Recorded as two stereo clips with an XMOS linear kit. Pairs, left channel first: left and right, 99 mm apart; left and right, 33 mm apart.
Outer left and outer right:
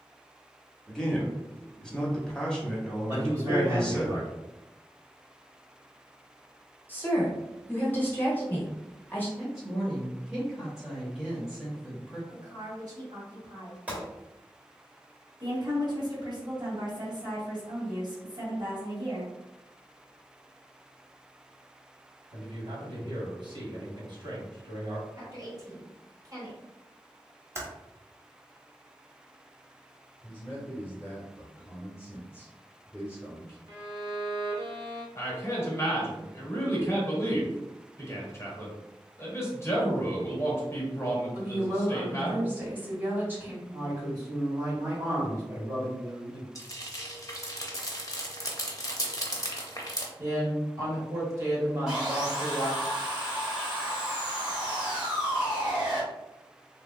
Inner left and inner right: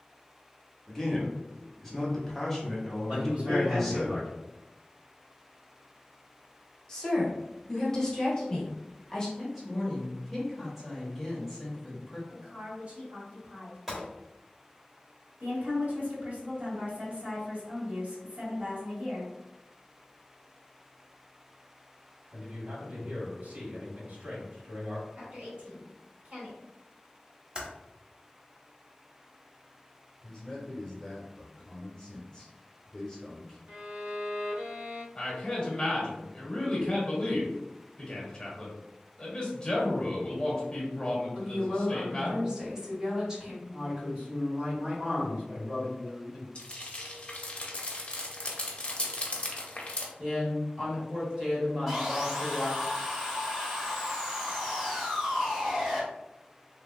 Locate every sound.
0.9 s a man speaking: 5° left (ahead or behind), 0.9 m
3.1 s a man speaking: 35° right (ahead or behind), 2.0 m
6.9 s a woman speaking: 20° left (ahead or behind), 1.1 m
9.4 s a woman speaking: 10° right (ahead or behind), 0.9 m
12.3 s a woman speaking: 45° right (ahead or behind), 1.7 m
13.9 s a gunshot: 15° right (ahead or behind), 1.2 m
15.4 s a woman speaking: 50° right (ahead or behind), 1.7 m
22.3 s a man speaking: 60° right (ahead or behind), 1.8 m
25.2 s a woman speaking: 40° right (ahead or behind), 1.4 m
27.6 s typing on a keyboard: 30° right (ahead or behind), 0.8 m
30.2 s a man speaking: 20° left (ahead or behind), 1.5 m
33.7 s a violin: 55° right (ahead or behind), 0.9 m
35.1 s a man speaking: 25° left (ahead or behind), 1.1 m
41.3 s a woman speaking: 20° right (ahead or behind), 1.2 m
43.7 s a man speaking: 40° right (ahead or behind), 1.9 m
46.5 s frying: 35° left (ahead or behind), 0.6 m
50.2 s a woman speaking: 30° right (ahead or behind), 1.5 m
51.9 s sawing: 10° right (ahead or behind), 1.5 m